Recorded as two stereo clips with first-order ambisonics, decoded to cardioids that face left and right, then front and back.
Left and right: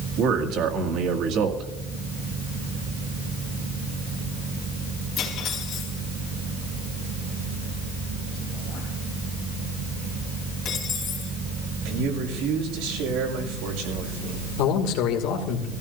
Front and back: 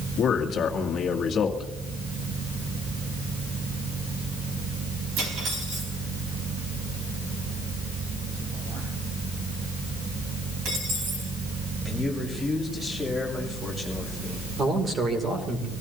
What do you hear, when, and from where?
0.2 s a man speaking: 55° right, 2 m
5.2 s cutlery clinking: 140° left, 4 m
11.8 s a man speaking: 95° right, 5.5 m
14.6 s a man speaking: 110° left, 2.5 m